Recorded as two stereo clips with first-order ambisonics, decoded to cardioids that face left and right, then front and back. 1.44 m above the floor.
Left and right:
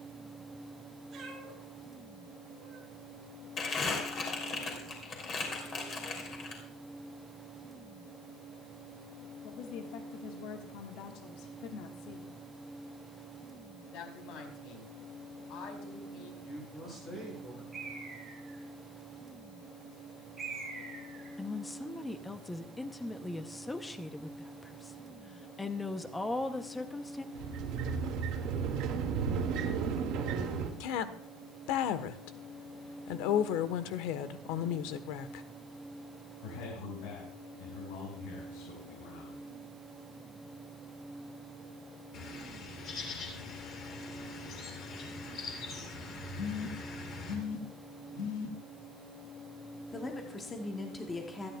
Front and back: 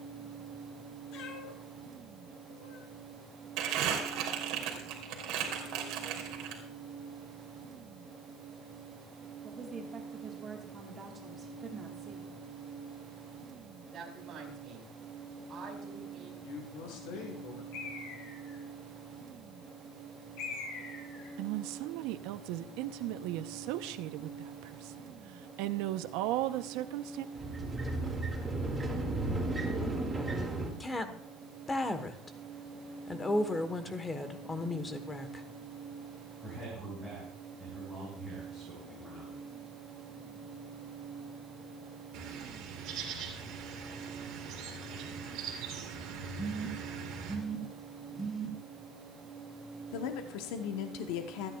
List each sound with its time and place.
1.1 s a cat meowing: 25° right, 4.5 m
3.6 s crumpling: 150° left, 3 m
9.4 s a woman speaking: 115° left, 1.6 m
13.9 s a woman speaking: 120° left, 3.5 m
16.4 s a man speaking: 20° left, 6.5 m
17.7 s a bird: 15° right, 4.5 m
21.4 s a woman speaking: 175° left, 0.7 m
27.4 s a sliding door: 100° right, 1.7 m
30.8 s a woman speaking: 80° left, 1.1 m
36.4 s a man speaking: 95° left, 5.5 m
42.1 s a bird: 140° left, 3 m
46.4 s a phone buzzing: 85° left, 1.8 m
49.9 s a woman speaking: 15° left, 1.0 m